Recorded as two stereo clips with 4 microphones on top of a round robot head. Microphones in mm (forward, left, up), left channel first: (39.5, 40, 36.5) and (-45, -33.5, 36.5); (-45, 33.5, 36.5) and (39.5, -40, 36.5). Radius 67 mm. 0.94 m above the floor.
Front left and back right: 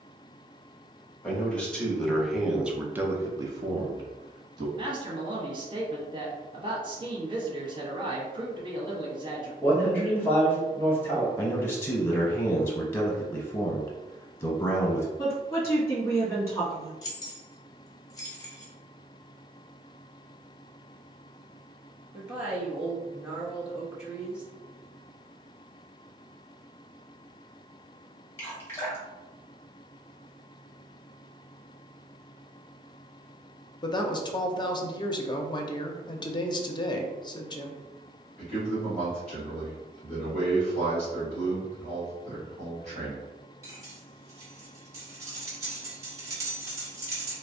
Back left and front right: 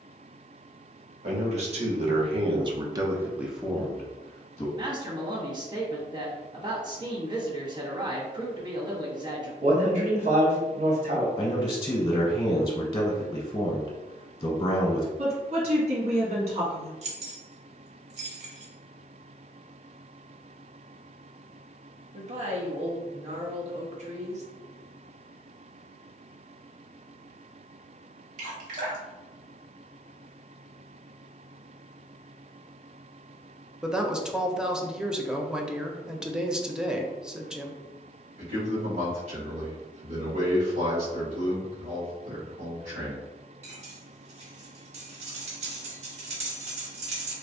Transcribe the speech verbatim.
I noticed, too, that her hands were delicately formed. The Master Maloney's statement that about Steen visitors had arrived proved to be a little exaggerated. one hundred five North Tower. I noticed, too, that her hands were delicately formed, though brown with... But what do you think we have been talking about? Goodbye, you old gnarled oak trees. But that was twelve thousand years ago, my dear, and today's today, said Jim. I give them a month, generally. Then away flies their bloom and all their home training.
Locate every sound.
1.2 s a man speaking: 35° right, 1.3 m; by 4.7 s 170° right, 0.9 m
4.8 s a man speaking: 90° right, 1.5 m
9.6 s a man speaking: 30° right, 1.8 m
11.4 s a man speaking: 95° left, 1.0 m
15.2 s a woman speaking: 25° right, 1.9 m
17.0 s keys jangling: 15° right, 0.9 m
22.1 s a woman speaking: 55° right, 1.2 m
28.4 s dripping: 30° right, 1.4 m
33.8 s a woman speaking: 40° left, 0.6 m
38.4 s a man speaking: 40° right, 1.9 m
43.6 s cutlery clinking: 75° right, 1.2 m